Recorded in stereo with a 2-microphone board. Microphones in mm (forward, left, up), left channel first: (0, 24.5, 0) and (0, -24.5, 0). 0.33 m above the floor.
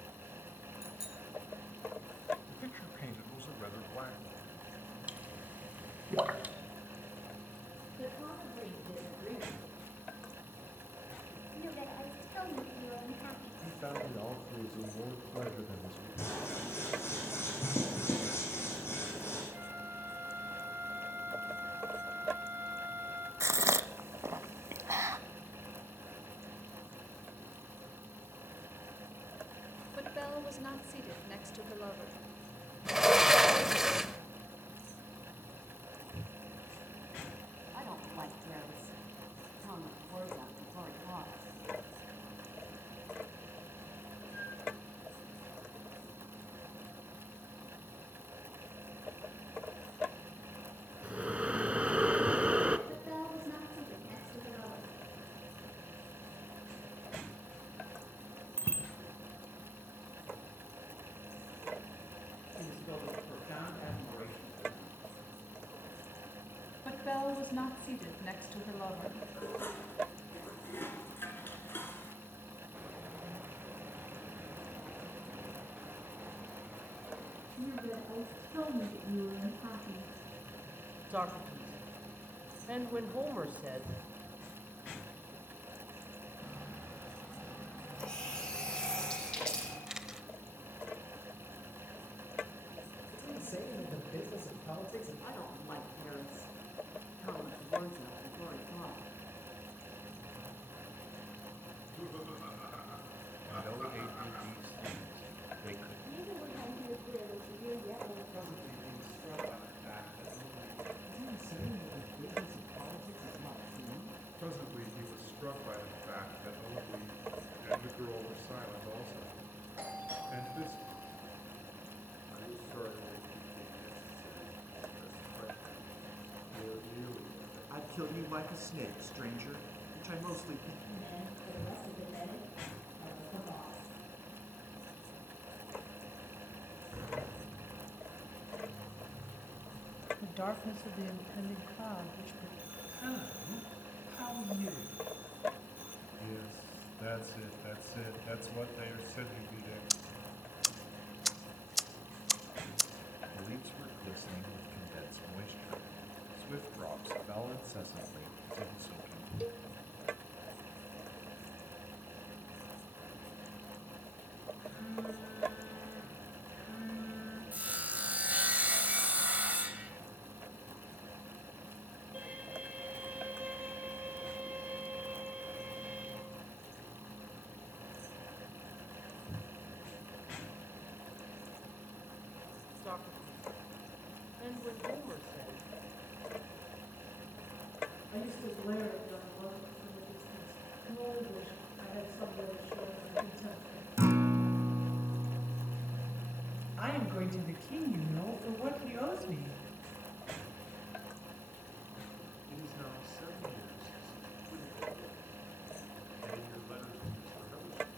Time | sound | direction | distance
0.8 | a bicycle bell | 10° right (ahead or behind) | 2.5 m
2.5 | a man speaking | 50° left (ahead or behind) | 1.3 m
5.1 | a pop | 30° right (ahead or behind) | 1.1 m
8.0 | a woman speaking | 15° right (ahead or behind) | 7.5 m
11.6 | a woman speaking | 55° left (ahead or behind) | 2.5 m
13.6 | a man speaking | 10° left (ahead or behind) | 1.7 m
16.2 | scissors | 60° left (ahead or behind) | 6.5 m
19.5 | a flute | 60° right (ahead or behind) | 1.9 m
23.4 | a gasp | 80° right | 0.6 m
30.0 | a woman speaking | 5° left (ahead or behind) | 1.2 m
32.9 | a sliding door | 10° right (ahead or behind) | 0.7 m
37.7 | a woman speaking | 50° right (ahead or behind) | 2 m
44.3 | a flute | 55° left (ahead or behind) | 9.5 m
51.0 | breathing | 25° right (ahead or behind) | 1.1 m
52.9 | a woman speaking | 15° right (ahead or behind) | 5 m
58.6 | a bicycle bell | 45° left (ahead or behind) | 2 m
62.6 | a woman speaking | 75° left (ahead or behind) | 5.5 m
66.8 | a woman speaking | 30° left (ahead or behind) | 2.5 m
69.3 | dishes clattering | 50° left (ahead or behind) | 2.5 m
72.7 | footsteps | 40° right (ahead or behind) | 5 m
77.6 | a woman speaking | 70° right (ahead or behind) | 3 m
81.1 | a man speaking | 35° right (ahead or behind) | 1.4 m
86.4 | a running tap | 20° left (ahead or behind) | 9.5 m
89.9 | a camera shutter | 15° right (ahead or behind) | 1.0 m
93.1 | a man speaking | 50° left (ahead or behind) | 6 m
95.2 | a woman speaking | 55° left (ahead or behind) | 4.5 m
101.8 | laughter | 5° left (ahead or behind) | 4.5 m
103.5 | a man speaking | 40° right (ahead or behind) | 1.7 m
106.0 | a woman speaking | 25° right (ahead or behind) | 8 m
108.3 | a man speaking | 35° right (ahead or behind) | 7.5 m
111.1 | a man speaking | 65° right (ahead or behind) | 2 m
114.4 | a man speaking | 45° right (ahead or behind) | 5 m
119.8 | a doorbell | 50° right (ahead or behind) | 5.5 m
122.3 | a man speaking | 55° left (ahead or behind) | 4 m
127.7 | a man speaking | 70° right (ahead or behind) | 2.5 m
130.8 | a woman speaking | 75° left (ahead or behind) | 6.5 m
136.9 | a sliding door | 80° right | 1.6 m
140.2 | a woman speaking | 25° left (ahead or behind) | 1.2 m
142.6 | a man speaking | 30° right (ahead or behind) | 3 m
146.2 | a man speaking | 50° left (ahead or behind) | 2.0 m
149.9 | ticking | 5° left (ahead or behind) | 0.7 m
153.3 | a man speaking | 55° right (ahead or behind) | 1.8 m
159.4 | a cowbell | 30° right (ahead or behind) | 0.6 m
164.6 | a phone buzzing | 50° left (ahead or behind) | 8.5 m
167.5 | sawing | 35° right (ahead or behind) | 1.8 m
172.1 | a violin | 35° right (ahead or behind) | 7.5 m
182.8 | a man speaking | 25° right (ahead or behind) | 1.0 m
188.1 | a woman speaking | 75° left (ahead or behind) | 5 m
194.0 | a guitar | 70° right (ahead or behind) | 0.9 m
196.8 | a woman speaking | centre (ahead or behind) | 5.5 m
202.5 | a man speaking | 20° right (ahead or behind) | 4 m